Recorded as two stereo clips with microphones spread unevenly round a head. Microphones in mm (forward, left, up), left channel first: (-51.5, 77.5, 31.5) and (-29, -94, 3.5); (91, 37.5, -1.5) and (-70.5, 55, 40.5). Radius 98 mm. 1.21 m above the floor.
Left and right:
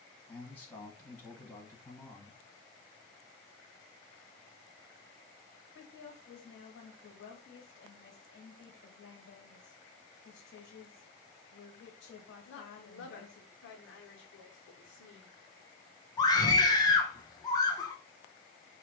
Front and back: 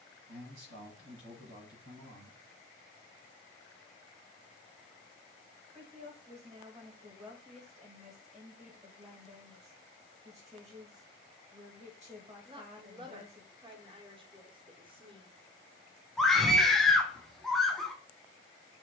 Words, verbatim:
Anne stopped and told the dog to come on. Frithiof was now one of the wealthiest and most envied of landowners. His treasures were richer by far than those of... cried an Irish voice with a sneer.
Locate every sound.
0.3 s a man speaking: straight behind, 1.4 m
5.8 s a woman speaking: 110° left, 1.2 m
12.4 s a woman speaking: 110° left, 1.0 m
16.2 s a scream: 40° left, 0.6 m